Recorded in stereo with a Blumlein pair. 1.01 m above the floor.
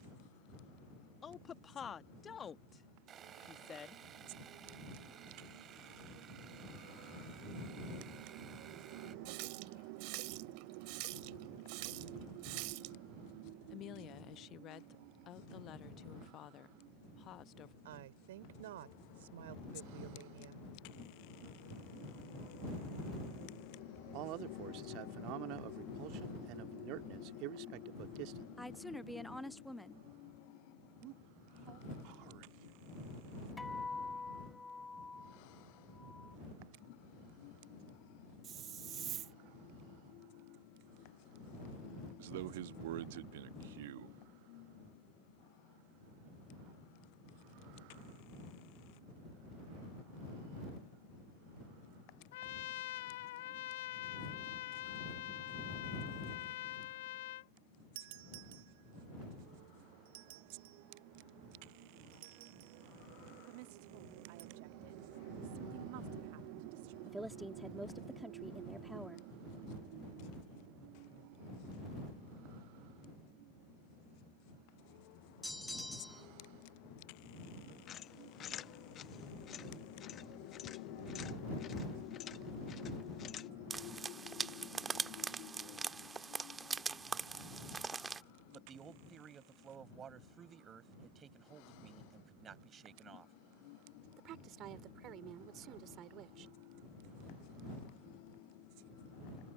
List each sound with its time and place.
1.2 s a woman speaking: 20° left
3.1 s sawing: 30° right
9.2 s a running tap: 45° right
13.7 s a woman speaking: 30° left
17.9 s a woman speaking: 55° right
24.1 s a man speaking: 40° right
28.6 s a woman speaking: straight ahead
31.0 s a man speaking: 40° right
33.6 s a guitar: 10° left
38.4 s a hiss: 30° right
42.2 s a man speaking: 55° right
52.3 s a trumpet: 55° left
58.0 s a doorbell: 50° right
63.5 s a woman speaking: 45° right
67.1 s a woman speaking: 5° right
75.4 s a bell: straight ahead
77.9 s a squeak: 25° left
83.7 s frying: 15° right
88.5 s a man speaking: 25° right
94.2 s a woman speaking: 35° right